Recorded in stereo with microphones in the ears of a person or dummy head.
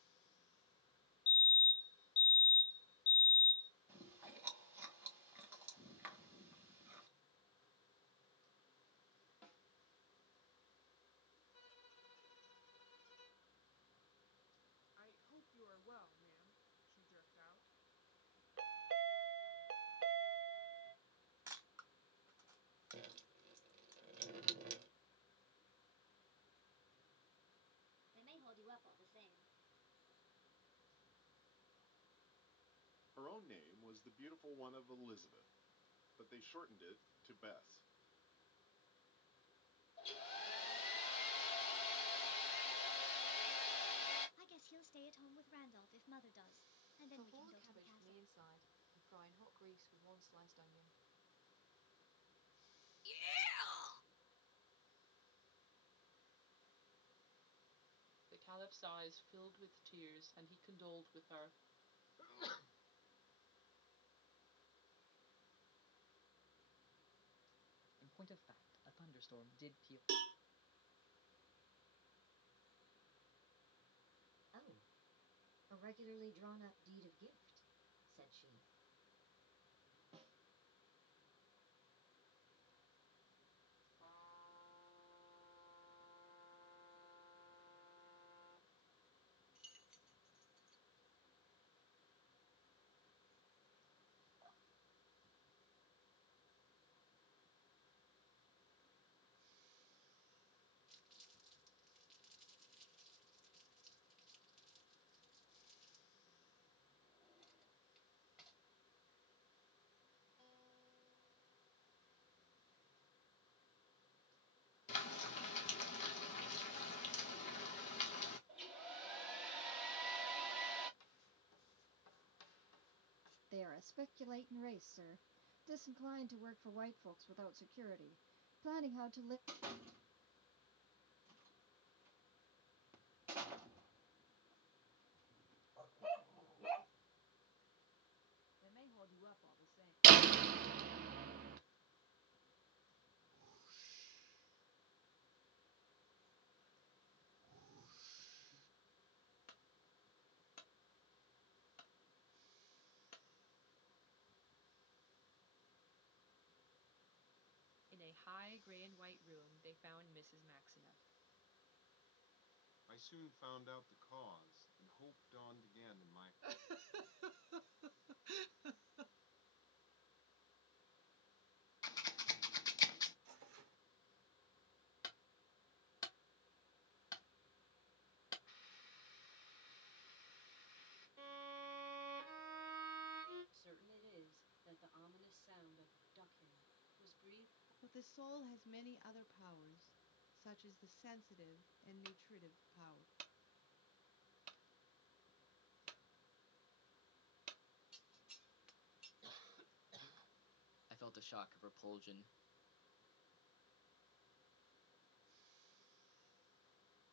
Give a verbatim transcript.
I hope you are well, ma'am, she jerked out. They may hold you up all the same. Her own name was the beautiful one of Elizabeth, but they shortened it to Bess. I guess he'll stay at home with Randolph if Mother does, and then Chop we can go to the castle. From the inside and fry in hot grease with one sliced onion. Yeah! The Caliph's eyes filled with tears, and he condoled with her. In point of fact, a thunderstorm did peel. Oh, a regularly drawn-up deed of gift, said she. They are a speculating race, sir, disinclined to work for white folks without security, planning how to live. They may hold you up all the same. In a high gray and white room, they found Missus Maxineff. I soon found out the cause, and hope dawned again in my... Certain it is that the ominous sound of ducking was breathed. But the soul has many other powers, such as the sensitive and nutritive power. I felt a shock of repulsion.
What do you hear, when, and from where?
1.3 s a fire alarm: 30° left (ahead or behind), 0.8 m
3.9 s chewing: 10° right (ahead or behind), 1.8 m
9.4 s a snare drum: 10° left (ahead or behind), 2.5 m
11.5 s a violin: 30° left (ahead or behind), 1.3 m
15.0 s a woman speaking: 50° left (ahead or behind), 0.9 m
18.6 s a chime: 55° right (ahead or behind), 0.6 m
21.5 s a camera shutter: 15° right (ahead or behind), 0.6 m
22.9 s dripping: 40° right (ahead or behind), 1.3 m
28.1 s a woman speaking: 30° right (ahead or behind), 2.5 m
33.2 s a man speaking: 5° left (ahead or behind), 1.0 m
40.0 s a hair dryer: 35° left (ahead or behind), 1.6 m
44.4 s a woman speaking: 45° left (ahead or behind), 0.7 m
47.1 s a woman speaking: 70° right (ahead or behind), 0.6 m
53.0 s a shout: 65° left (ahead or behind), 0.8 m
58.3 s a woman speaking: 20° right (ahead or behind), 1.5 m
62.2 s a sneeze: 25° left (ahead or behind), 0.5 m
68.0 s a man speaking: 20° left (ahead or behind), 0.7 m
70.1 s a cowbell: 50° right (ahead or behind), 0.6 m
74.5 s a woman speaking: 45° right (ahead or behind), 1.2 m
80.1 s a snare drum: 30° right (ahead or behind), 0.5 m
84.0 s a trumpet: 20° left (ahead or behind), 1.1 m
89.5 s keys jangling: 5° right (ahead or behind), 0.8 m
94.4 s dripping: 20° right (ahead or behind), 0.9 m
100.9 s crumpling: centre (ahead or behind), 1.8 m
107.0 s a drawer: centre (ahead or behind), 2.5 m
110.4 s a guitar: 10° left (ahead or behind), 3 m
114.9 s frying: 35° left (ahead or behind), 1.4 m
118.5 s a hair dryer: 5° right (ahead or behind), 2 m
121.0 s writing: 80° left, 1.4 m
123.5 s a woman speaking: 70° right (ahead or behind), 0.5 m
129.5 s a door slam: 10° right (ahead or behind), 1.5 m
135.8 s a dog barking: centre (ahead or behind), 2.5 m
138.6 s a woman speaking: 65° left (ahead or behind), 0.5 m
140.0 s a door slam: 45° right (ahead or behind), 0.6 m
143.3 s a whoosh: 65° right (ahead or behind), 0.6 m
149.5 s a clunk: 35° left (ahead or behind), 0.8 m
157.9 s a woman speaking: 10° right (ahead or behind), 0.9 m
162.9 s a man speaking: 70° left (ahead or behind), 0.8 m
166.4 s a giggle: 75° right (ahead or behind), 0.6 m
171.8 s scissors: 25° left (ahead or behind), 0.6 m
173.2 s tearing paper: 65° right (ahead or behind), 0.6 m
175.0 s a clunk: 20° left (ahead or behind), 1.4 m
178.5 s a hiss: 60° left (ahead or behind), 1.8 m
181.2 s a violin: 15° right (ahead or behind), 2.5 m
183.5 s a woman speaking: 25° right (ahead or behind), 2 m
187.8 s a woman speaking: 60° left (ahead or behind), 0.6 m
192.1 s a clunk: 40° right (ahead or behind), 0.9 m
197.9 s scissors: centre (ahead or behind), 0.6 m
199.2 s a cough: 20° right (ahead or behind), 2.5 m
200.9 s a man speaking: 80° left, 0.7 m